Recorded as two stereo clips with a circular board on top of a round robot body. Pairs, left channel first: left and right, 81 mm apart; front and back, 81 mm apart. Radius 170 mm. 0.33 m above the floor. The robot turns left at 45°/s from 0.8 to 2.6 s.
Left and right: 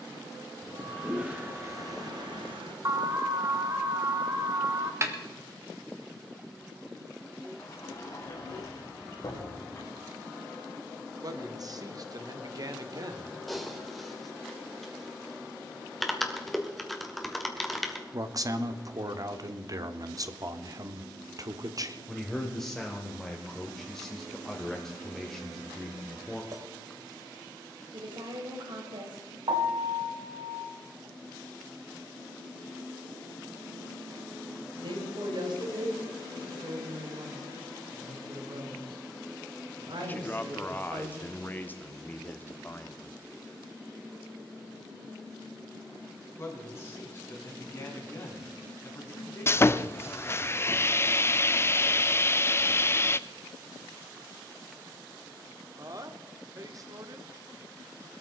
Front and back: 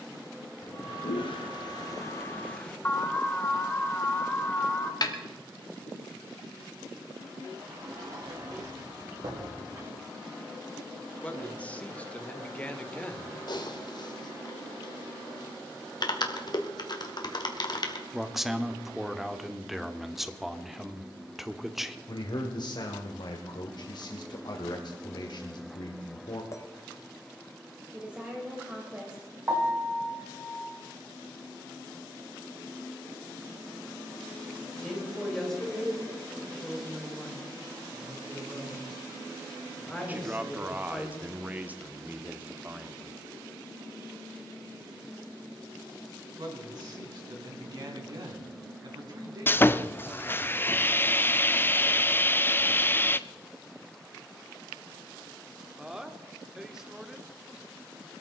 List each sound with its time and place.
0.6 s a toilet flushing: 5° left, 1.6 m; by 2.8 s 75° right, 1.6 m
2.9 s an alarm: 60° right, 1.9 m
5.0 s a snare drum: 35° right, 1.6 m
7.6 s a sliding door: 140° left, 4.5 m
11.2 s a man speaking: 70° right, 1.9 m
13.5 s typing on a keyboard: straight ahead, 2 m
18.1 s a man speaking: 95° right, 1.4 m
22.1 s a man speaking: 5° left, 2.0 m
26.5 s a clink: 50° right, 1.7 m
27.9 s a woman speaking: 105° right, 2.5 m
29.5 s a piano: 115° right, 3 m
34.8 s a woman speaking: 85° right, 7.5 m
40.1 s a man speaking: 130° left, 1.5 m
46.4 s a man speaking: 150° left, 4.5 m
49.5 s sawing: 50° left, 0.7 m
55.8 s a woman speaking: 100° right, 1.4 m